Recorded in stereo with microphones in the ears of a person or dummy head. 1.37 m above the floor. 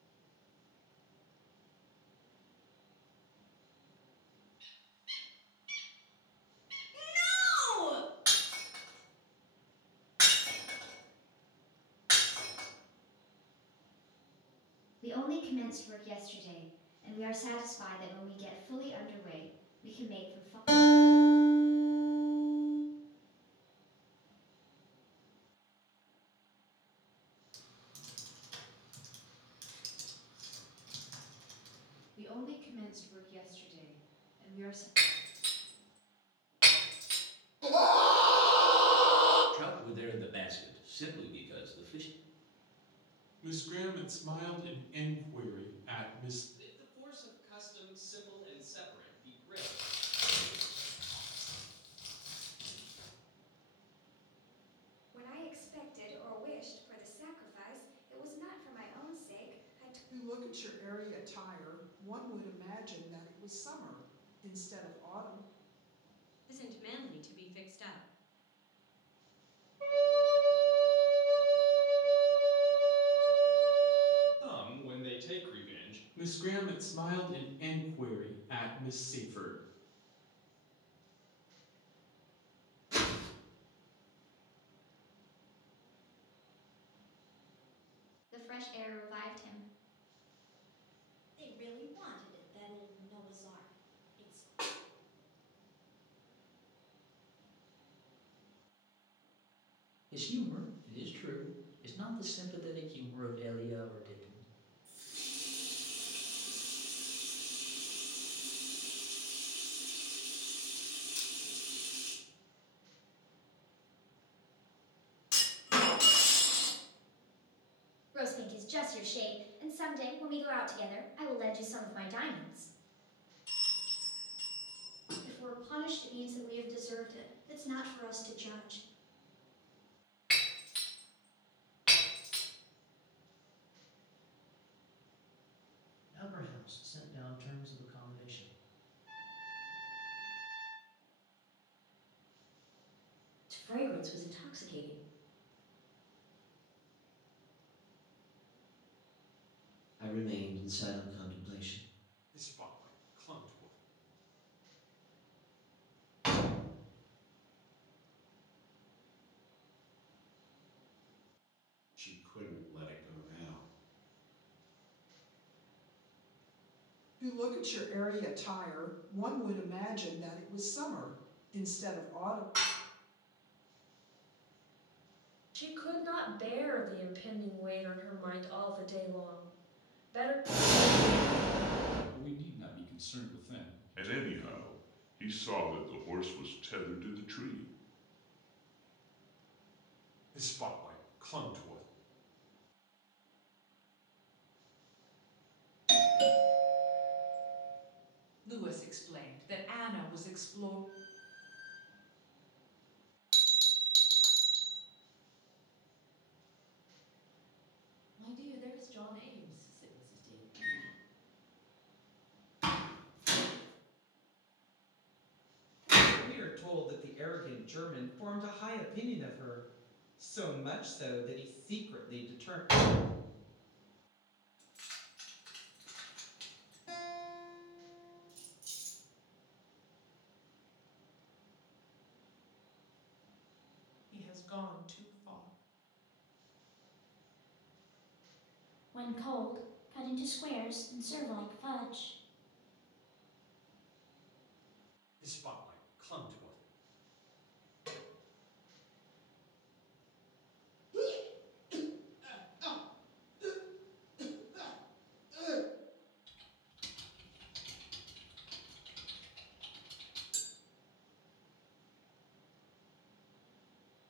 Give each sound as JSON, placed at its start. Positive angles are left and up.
{"t": 4.6, "sound": "a bird", "side_deg": -20, "distance_m": 0.8}
{"t": 6.9, "sound": "a shout", "side_deg": 45, "distance_m": 1.1}
{"t": 8.3, "sound": "breaking glass", "side_deg": -15, "distance_m": 1.2}
{"t": 15.0, "sound": "a woman speaking", "side_deg": 55, "distance_m": 1.1}
{"t": 20.7, "sound": "a guitar", "side_deg": 30, "distance_m": 1.2}
{"t": 27.5, "sound": "typing on a keyboard", "side_deg": -80, "distance_m": 1.1}
{"t": 32.2, "sound": "a woman speaking", "side_deg": -30, "distance_m": 1.8}
{"t": 35.0, "sound": "breaking glass", "side_deg": -30, "distance_m": 0.9}
{"t": 37.6, "sound": "a scream", "side_deg": -50, "distance_m": 1.7}
{"t": 39.5, "sound": "a man speaking", "side_deg": -65, "distance_m": 1.0}
{"t": 43.4, "sound": "a man speaking", "side_deg": -60, "distance_m": 1.2}
{"t": 46.5, "sound": "a man speaking", "side_deg": -70, "distance_m": 1.9}
{"t": 49.6, "sound": "a crack", "side_deg": 30, "distance_m": 0.8}
{"t": 55.1, "sound": "a woman speaking", "side_deg": -55, "distance_m": 1.8}
{"t": 60.1, "sound": "a woman speaking", "side_deg": -20, "distance_m": 0.6}
{"t": 66.5, "sound": "a woman speaking", "side_deg": 70, "distance_m": 0.6}
{"t": 69.8, "sound": "a flute", "side_deg": -50, "distance_m": 0.5}
{"t": 74.4, "sound": "a man speaking", "side_deg": -65, "distance_m": 1.5}
{"t": 76.2, "sound": "a man speaking", "side_deg": 55, "distance_m": 0.6}
{"t": 82.9, "sound": "a whoosh", "side_deg": -20, "distance_m": 1.0}
{"t": 88.3, "sound": "a woman speaking", "side_deg": 65, "distance_m": 0.8}
{"t": 91.4, "sound": "a woman speaking", "side_deg": -40, "distance_m": 1.1}
{"t": 94.6, "sound": "a snare drum", "side_deg": 5, "distance_m": 0.8}
{"t": 100.1, "sound": "a man speaking", "side_deg": -40, "distance_m": 0.9}
{"t": 104.8, "sound": "a running tap", "side_deg": -10, "distance_m": 0.5}
{"t": 111.2, "sound": "a camera shutter", "side_deg": 70, "distance_m": 0.6}
{"t": 115.3, "sound": "a clunk", "side_deg": 60, "distance_m": 0.7}
{"t": 118.1, "sound": "a woman speaking", "side_deg": -70, "distance_m": 1.3}
{"t": 123.5, "sound": "a bell", "side_deg": 25, "distance_m": 1.3}
{"t": 125.2, "sound": "a woman speaking", "side_deg": -75, "distance_m": 1.8}
{"t": 130.3, "sound": "breaking glass", "side_deg": 5, "distance_m": 0.6}
{"t": 136.1, "sound": "a man speaking", "side_deg": 35, "distance_m": 1.5}
{"t": 139.1, "sound": "a trumpet", "side_deg": -80, "distance_m": 1.4}
{"t": 143.5, "sound": "a woman speaking", "side_deg": -85, "distance_m": 0.8}
{"t": 150.0, "sound": "a man speaking", "side_deg": 40, "distance_m": 0.8}
{"t": 152.3, "sound": "a man speaking", "side_deg": -65, "distance_m": 1.1}
{"t": 156.2, "sound": "a door slam", "side_deg": 0, "distance_m": 0.9}
{"t": 162.0, "sound": "a man speaking", "side_deg": -75, "distance_m": 1.1}
{"t": 167.2, "sound": "a woman speaking", "side_deg": -30, "distance_m": 1.7}
{"t": 172.5, "sound": "dishes clattering", "side_deg": -40, "distance_m": 1.8}
{"t": 175.6, "sound": "a woman speaking", "side_deg": -80, "distance_m": 1.0}
{"t": 180.4, "sound": "a whoosh", "side_deg": -90, "distance_m": 1.3}
{"t": 182.1, "sound": "a man speaking", "side_deg": 65, "distance_m": 0.7}
{"t": 184.0, "sound": "a man speaking", "side_deg": -5, "distance_m": 0.6}
{"t": 190.3, "sound": "a man speaking", "side_deg": -10, "distance_m": 0.8}
{"t": 195.9, "sound": "a doorbell", "side_deg": -55, "distance_m": 1.5}
{"t": 198.4, "sound": "a woman speaking", "side_deg": -50, "distance_m": 1.0}
{"t": 200.9, "sound": "a squeak", "side_deg": -10, "distance_m": 1.3}
{"t": 203.3, "sound": "a bell", "side_deg": -75, "distance_m": 0.7}
{"t": 208.2, "sound": "a woman speaking", "side_deg": -75, "distance_m": 1.9}
{"t": 210.5, "sound": "a microwave", "side_deg": -25, "distance_m": 1.7}
{"t": 212.6, "sound": "a door slam", "side_deg": -60, "distance_m": 1.1}
{"t": 216.2, "sound": "a woman speaking", "side_deg": 40, "distance_m": 1.4}
{"t": 222.7, "sound": "a door slam", "side_deg": -25, "distance_m": 1.5}
{"t": 224.6, "sound": "keys jangling", "side_deg": 0, "distance_m": 1.1}
{"t": 226.9, "sound": "a guitar", "side_deg": 30, "distance_m": 1.0}
{"t": 228.3, "sound": "keys jangling", "side_deg": -75, "distance_m": 1.7}
{"t": 234.1, "sound": "a woman speaking", "side_deg": 65, "distance_m": 0.8}
{"t": 238.9, "sound": "a woman speaking", "side_deg": 35, "distance_m": 0.8}
{"t": 245.2, "sound": "a man speaking", "side_deg": -50, "distance_m": 1.9}
{"t": 247.9, "sound": "a snare drum", "side_deg": 0, "distance_m": 0.6}
{"t": 250.9, "sound": "a shout", "side_deg": -40, "distance_m": 1.4}
{"t": 256.3, "sound": "typing on a keyboard", "side_deg": -20, "distance_m": 1.7}
{"t": 260.3, "sound": "tapping", "side_deg": -75, "distance_m": 0.9}